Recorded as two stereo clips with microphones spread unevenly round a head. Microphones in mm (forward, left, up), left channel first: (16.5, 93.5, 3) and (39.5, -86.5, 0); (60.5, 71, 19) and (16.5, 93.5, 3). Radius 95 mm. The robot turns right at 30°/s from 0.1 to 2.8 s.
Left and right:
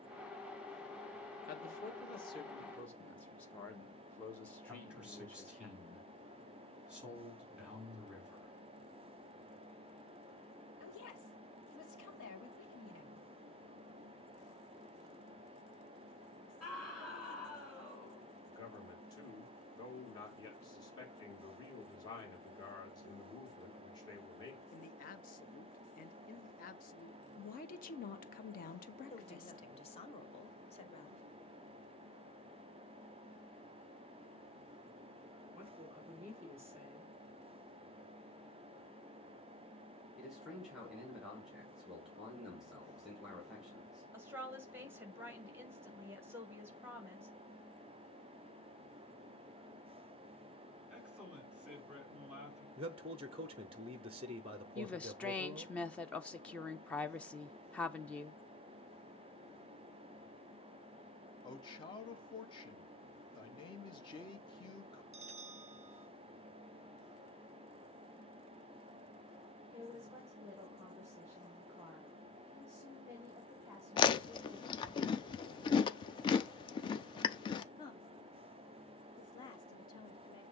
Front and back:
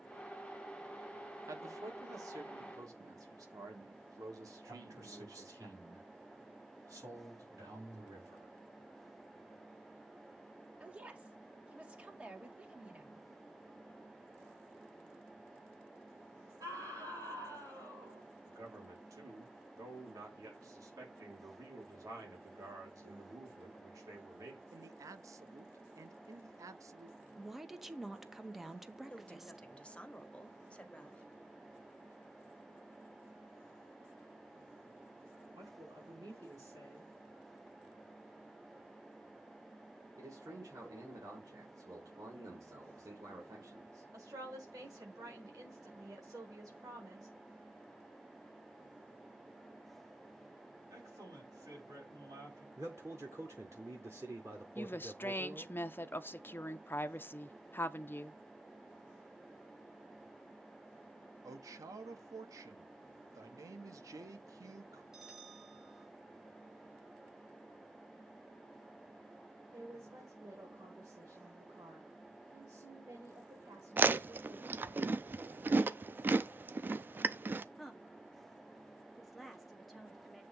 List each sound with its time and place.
1.5 s a man speaking: 140° left, 1.7 m; by 5.7 s straight behind, 1.7 m
4.7 s a man speaking: 170° right, 4.5 m
10.8 s a woman speaking: 90° left, 2.5 m
16.6 s a scream: 175° right, 4 m
18.5 s a man speaking: 170° left, 3 m
24.7 s a man speaking: 145° left, 0.7 m
27.4 s a woman speaking: 60° left, 1.2 m
29.1 s a woman speaking: 40° left, 1.6 m
35.5 s a woman speaking: 160° right, 4 m
40.2 s a man speaking: 170° right, 2 m
44.1 s a woman speaking: 160° right, 1.5 m
50.9 s a man speaking: 165° right, 4.5 m
52.8 s a man speaking: 140° right, 0.6 m
54.8 s a woman speaking: 15° left, 0.6 m
61.4 s a man speaking: 160° left, 1.0 m
65.1 s a bell: 105° right, 0.6 m
69.7 s a woman speaking: 160° right, 1.6 m
74.0 s chewing: 120° left, 0.5 m
77.8 s a woman speaking: 45° left, 0.9 m